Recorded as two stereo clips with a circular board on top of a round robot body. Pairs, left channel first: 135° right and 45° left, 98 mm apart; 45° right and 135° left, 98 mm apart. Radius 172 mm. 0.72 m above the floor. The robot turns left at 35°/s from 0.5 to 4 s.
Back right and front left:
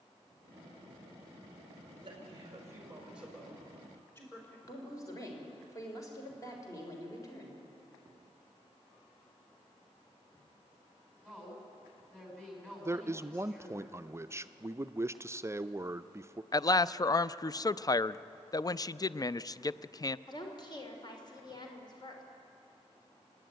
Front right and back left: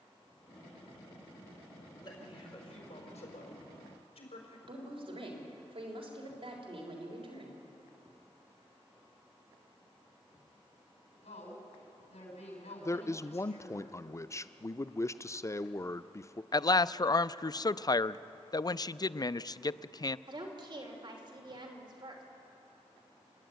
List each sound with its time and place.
2.0 s a man speaking: 5° left, 4.5 m; by 4.6 s 65° right, 4.5 m
4.7 s a woman speaking: 165° left, 3.5 m
11.2 s a woman speaking: 55° right, 7.5 m
12.8 s a man speaking: 5° right, 0.6 m
16.5 s a man speaking: 90° right, 0.5 m
20.3 s a woman speaking: 175° left, 3 m